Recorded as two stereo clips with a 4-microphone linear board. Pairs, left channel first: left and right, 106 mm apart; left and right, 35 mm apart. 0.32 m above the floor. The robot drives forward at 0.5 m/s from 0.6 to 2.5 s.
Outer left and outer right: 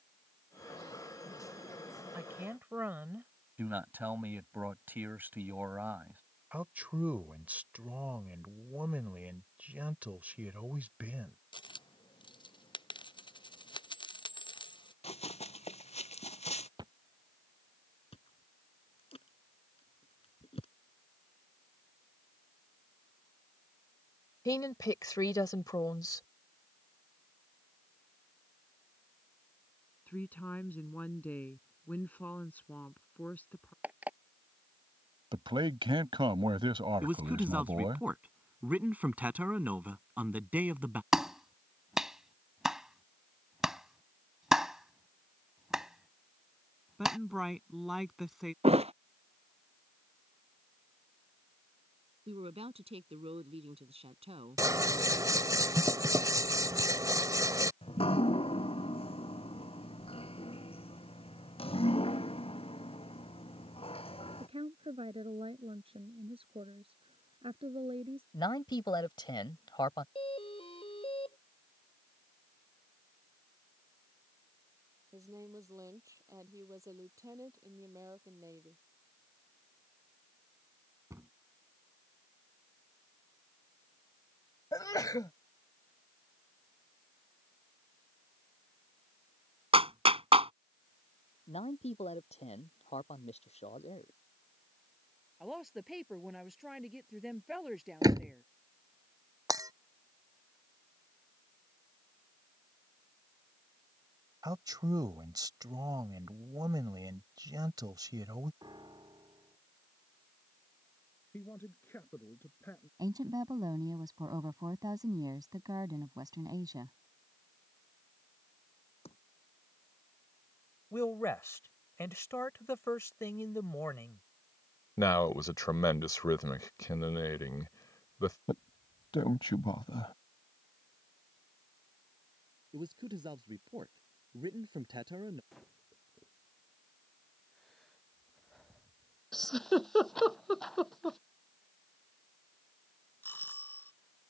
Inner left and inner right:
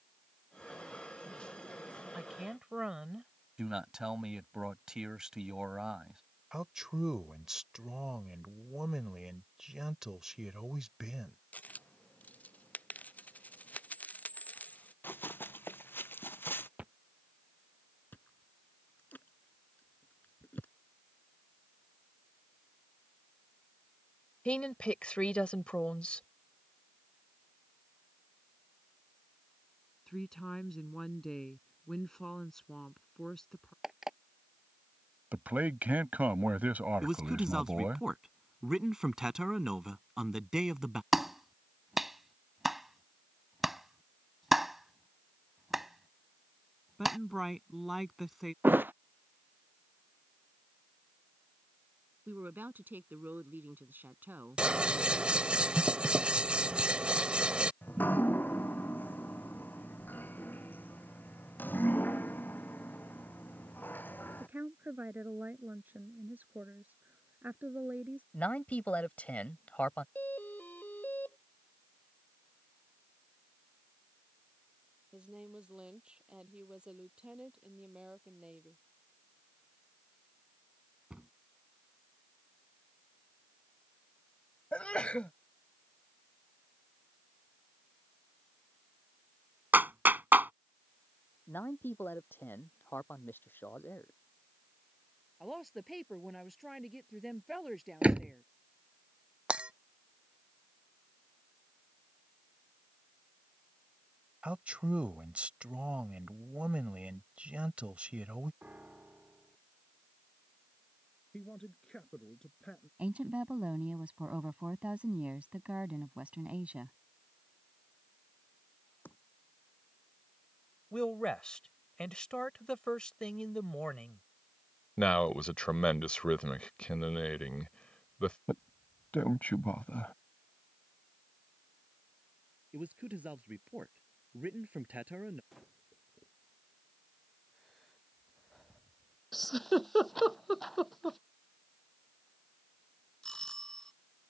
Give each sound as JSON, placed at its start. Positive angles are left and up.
{"t": 2.1, "sound": "a woman speaking", "side_deg": -20}
{"t": 3.6, "sound": "a man speaking", "side_deg": -20}
{"t": 6.5, "sound": "a man speaking", "side_deg": -15}
{"t": 11.5, "sound": "a dropped coin", "side_deg": 50}
{"t": 15.0, "sound": "running footsteps", "side_deg": 75}
{"t": 16.8, "sound": "chewing", "side_deg": -40}
{"t": 18.1, "sound": "chewing", "side_deg": 65}
{"t": 24.4, "sound": "a woman speaking", "side_deg": 35}
{"t": 30.1, "sound": "a woman speaking", "side_deg": 15}
{"t": 33.8, "sound": "an alarm clock", "side_deg": -15}
{"t": 35.3, "sound": "a man speaking", "side_deg": -50}
{"t": 37.0, "sound": "a man speaking", "side_deg": -15}
{"t": 41.1, "sound": "a clap", "side_deg": -5}
{"t": 47.0, "sound": "a woman speaking", "side_deg": 0}
{"t": 48.6, "sound": "a thud", "side_deg": -70}
{"t": 52.3, "sound": "a woman speaking", "side_deg": -70}
{"t": 54.6, "sound": "scissors", "side_deg": -35}
{"t": 57.8, "sound": "dripping", "side_deg": 65}
{"t": 64.4, "sound": "a woman speaking", "side_deg": -60}
{"t": 68.3, "sound": "a man speaking", "side_deg": 45}
{"t": 70.2, "sound": "a doorbell", "side_deg": 60}
{"t": 75.1, "sound": "a woman speaking", "side_deg": -30}
{"t": 81.1, "sound": "a cupboard door", "side_deg": -30}
{"t": 84.7, "sound": "a sneeze", "side_deg": 35}
{"t": 89.7, "sound": "a clap", "side_deg": -65}
{"t": 91.5, "sound": "a man speaking", "side_deg": 85}
{"t": 95.4, "sound": "a woman speaking", "side_deg": 0}
{"t": 98.0, "sound": "a door slam", "side_deg": -35}
{"t": 99.5, "sound": "breaking glass", "side_deg": -35}
{"t": 104.4, "sound": "a man speaking", "side_deg": -40}
{"t": 108.6, "sound": "a piano", "side_deg": -45}
{"t": 111.3, "sound": "a man speaking", "side_deg": 20}
{"t": 113.0, "sound": "a woman speaking", "side_deg": -40}
{"t": 119.0, "sound": "typing on a keyboard", "side_deg": 70}
{"t": 120.9, "sound": "a man speaking", "side_deg": 25}
{"t": 125.0, "sound": "a man speaking", "side_deg": 30}
{"t": 128.5, "sound": "a man speaking", "side_deg": 50}
{"t": 132.7, "sound": "a man speaking", "side_deg": -45}
{"t": 135.5, "sound": "breathing", "side_deg": 5}
{"t": 139.3, "sound": "a giggle", "side_deg": 5}
{"t": 143.2, "sound": "a doorbell", "side_deg": 20}